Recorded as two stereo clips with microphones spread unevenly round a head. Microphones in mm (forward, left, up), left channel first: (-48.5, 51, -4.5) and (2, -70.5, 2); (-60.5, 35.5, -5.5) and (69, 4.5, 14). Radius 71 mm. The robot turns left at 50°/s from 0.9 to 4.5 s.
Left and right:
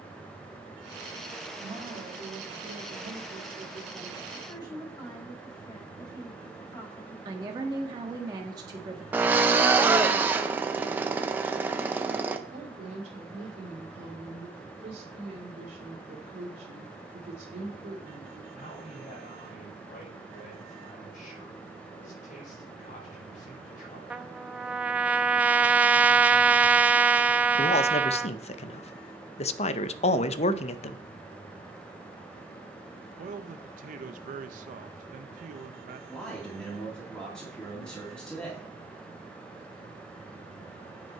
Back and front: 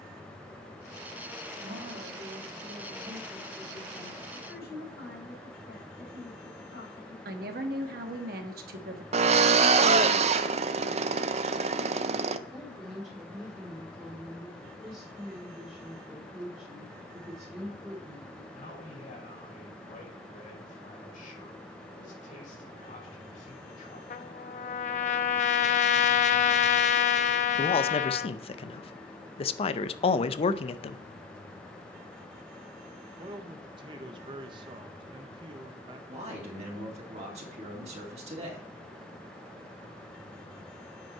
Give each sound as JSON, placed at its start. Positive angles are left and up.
{"t": 1.6, "sound": "a woman speaking", "azimuth_deg": -5, "distance_m": 1.6}
{"t": 4.3, "sound": "a woman speaking", "azimuth_deg": 180, "distance_m": 4.5}
{"t": 7.2, "sound": "a woman speaking", "azimuth_deg": 0, "distance_m": 1.3}
{"t": 9.1, "sound": "a drill", "azimuth_deg": 10, "distance_m": 0.6}
{"t": 12.5, "sound": "a woman speaking", "azimuth_deg": -90, "distance_m": 2.0}
{"t": 18.5, "sound": "a man speaking", "azimuth_deg": 140, "distance_m": 5.5}
{"t": 24.1, "sound": "a trumpet", "azimuth_deg": -150, "distance_m": 0.5}
{"t": 27.6, "sound": "a man speaking", "azimuth_deg": 135, "distance_m": 0.6}
{"t": 33.2, "sound": "a man speaking", "azimuth_deg": -75, "distance_m": 0.6}
{"t": 36.1, "sound": "a man speaking", "azimuth_deg": 30, "distance_m": 2.5}